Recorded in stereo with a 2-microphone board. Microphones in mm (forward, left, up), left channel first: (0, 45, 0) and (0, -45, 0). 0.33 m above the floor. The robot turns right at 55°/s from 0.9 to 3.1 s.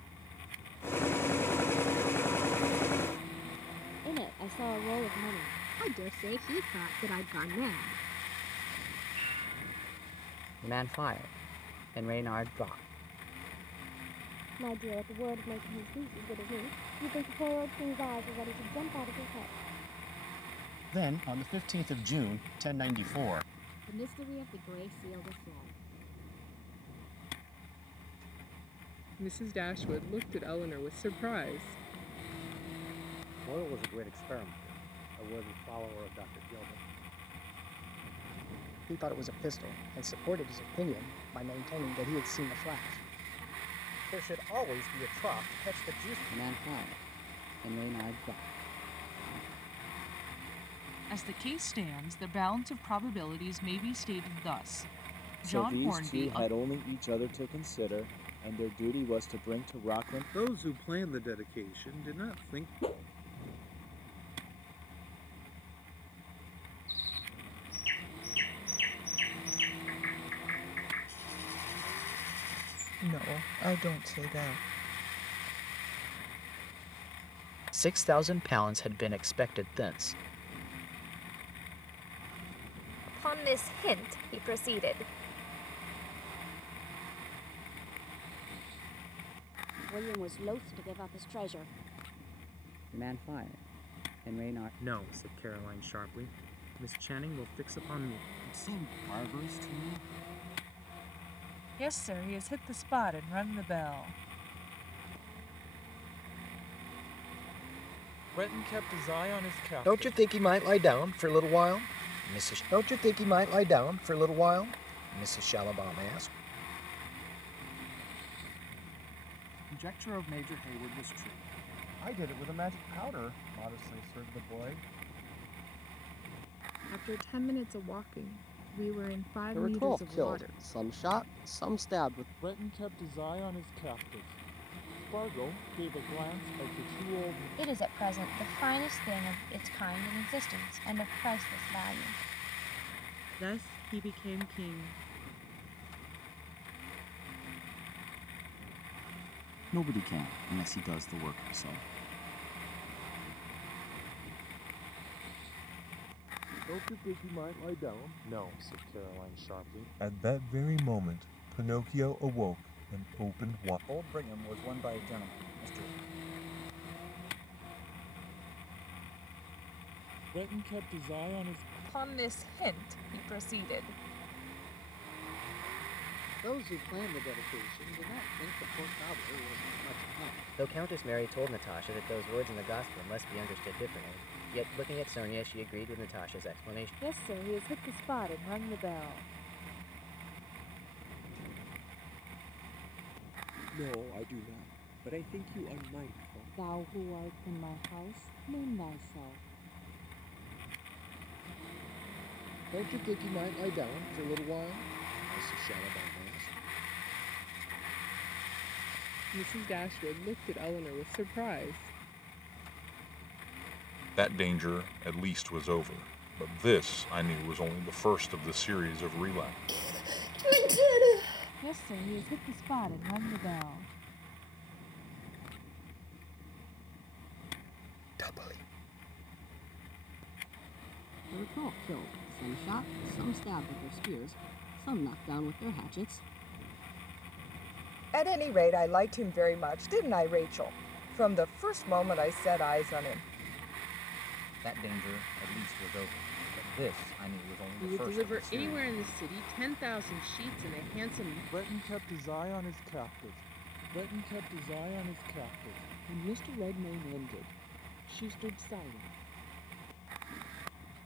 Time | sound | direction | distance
4.0 | a woman speaking | 45° left (ahead or behind) | ?
5.8 | a woman speaking | 30° right (ahead or behind) | ?
9.2 | a bell | 75° right (ahead or behind) | ?
10.6 | a man speaking | 30° left (ahead or behind) | ?
14.6 | a woman speaking | 15° left (ahead or behind) | ?
20.9 | a man speaking | 45° right (ahead or behind) | ?
23.9 | a woman speaking | 70° left (ahead or behind) | ?
29.2 | a woman speaking | 10° left (ahead or behind) | ?
33.5 | a man speaking | 5° left (ahead or behind) | ?
38.9 | a man speaking | 5° left (ahead or behind) | ?
44.1 | a man speaking | 25° right (ahead or behind) | ?
46.3 | a man speaking | 45° right (ahead or behind) | ?
51.1 | a woman speaking | 5° left (ahead or behind) | ?
55.4 | a man speaking | 35° left (ahead or behind) | ?
60.3 | a man speaking | 20° left (ahead or behind) | ?
62.8 | a whoosh | 85° left | ?
66.9 | a bird | 25° left (ahead or behind) | ?
73.0 | a woman speaking | 40° left (ahead or behind) | ?
77.7 | a man speaking | 5° right (ahead or behind) | ?
83.1 | a woman speaking | 30° left (ahead or behind) | ?
89.9 | a woman speaking | 5° left (ahead or behind) | ?
92.9 | a man speaking | 25° right (ahead or behind) | ?
94.8 | a man speaking | 25° right (ahead or behind) | ?
98.4 | a man speaking | 30° left (ahead or behind) | ?
101.8 | a woman speaking | centre (ahead or behind) | ?
108.3 | a man speaking | centre (ahead or behind) | ?
109.8 | a man speaking | 5° right (ahead or behind) | ?
112.7 | a man speaking | 40° right (ahead or behind) | ?
119.7 | a man speaking | 25° left (ahead or behind) | ?
122.0 | a man speaking | 35° right (ahead or behind) | ?
126.9 | a woman speaking | 25° left (ahead or behind) | ?
129.5 | a man speaking | centre (ahead or behind) | ?
132.4 | a man speaking | 50° left (ahead or behind) | ?
137.6 | a woman speaking | 50° left (ahead or behind) | ?
143.4 | a woman speaking | 10° right (ahead or behind) | ?
149.7 | a man speaking | 30° left (ahead or behind) | ?
156.7 | a man speaking | 45° left (ahead or behind) | ?
158.2 | a man speaking | 50° right (ahead or behind) | ?
160.0 | a man speaking | 45° right (ahead or behind) | ?
163.9 | a man speaking | 30° right (ahead or behind) | ?
170.3 | a man speaking | 75° right (ahead or behind) | ?
171.8 | a woman speaking | 40° left (ahead or behind) | ?
176.4 | a man speaking | 55° left (ahead or behind) | ?
180.6 | a man speaking | 20° left (ahead or behind) | ?
187.0 | a woman speaking | 20° left (ahead or behind) | ?
193.7 | a woman speaking | 20° right (ahead or behind) | ?
196.6 | a woman speaking | 65° left (ahead or behind) | ?
202.7 | a man speaking | 50° right (ahead or behind) | ?
209.3 | a woman speaking | 15° left (ahead or behind) | ?
214.2 | a man speaking | 5° left (ahead or behind) | ?
219.7 | a sneeze | 45° right (ahead or behind) | ?
221.6 | a woman speaking | 50° left (ahead or behind) | ?
228.2 | whispering | 35° left (ahead or behind) | ?
231.3 | a man speaking | 65° left (ahead or behind) | ?
238.1 | a woman speaking | 30° left (ahead or behind) | ?
244.6 | a man speaking | 30° right (ahead or behind) | ?
247.8 | a woman speaking | 15° right (ahead or behind) | ?
251.5 | a man speaking | 40° left (ahead or behind) | ?
253.9 | a man speaking | 60° right (ahead or behind) | ?
256.1 | a woman speaking | 55° right (ahead or behind) | ?